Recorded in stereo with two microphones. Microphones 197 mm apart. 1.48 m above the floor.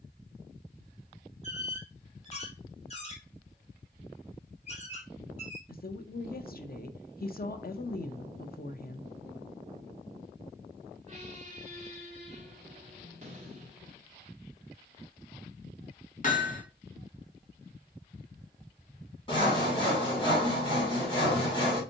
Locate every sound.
1.4 s a squeak: 35° left (ahead or behind), 2 m
5.7 s a woman speaking: 55° left (ahead or behind), 0.6 m
11.1 s a squeak: 40° right (ahead or behind), 1.5 m
16.2 s hammering: 45° left (ahead or behind), 1.9 m
19.3 s sawing: 30° left (ahead or behind), 2.5 m